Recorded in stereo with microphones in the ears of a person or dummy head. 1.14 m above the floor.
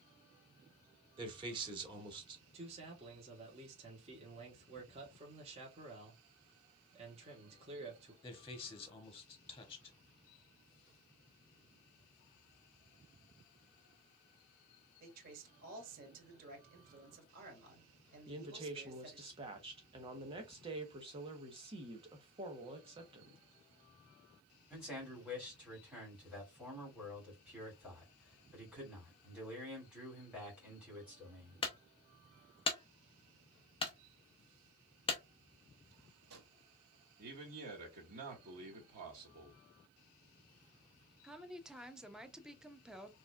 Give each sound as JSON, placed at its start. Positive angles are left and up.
{"t": 1.2, "sound": "a man speaking", "side_deg": -25, "distance_m": 1.6}
{"t": 2.5, "sound": "a man speaking", "side_deg": -35, "distance_m": 1.1}
{"t": 8.2, "sound": "a man speaking", "side_deg": 15, "distance_m": 1.0}
{"t": 15.0, "sound": "a man speaking", "side_deg": -50, "distance_m": 1.9}
{"t": 18.3, "sound": "a woman speaking", "side_deg": -30, "distance_m": 1.0}
{"t": 24.7, "sound": "a man speaking", "side_deg": -5, "distance_m": 2.5}
{"t": 31.6, "sound": "a clunk", "side_deg": 20, "distance_m": 0.7}
{"t": 35.9, "sound": "a drawer", "side_deg": -80, "distance_m": 2.0}
{"t": 37.2, "sound": "a man speaking", "side_deg": -55, "distance_m": 1.6}
{"t": 41.2, "sound": "a woman speaking", "side_deg": -5, "distance_m": 0.7}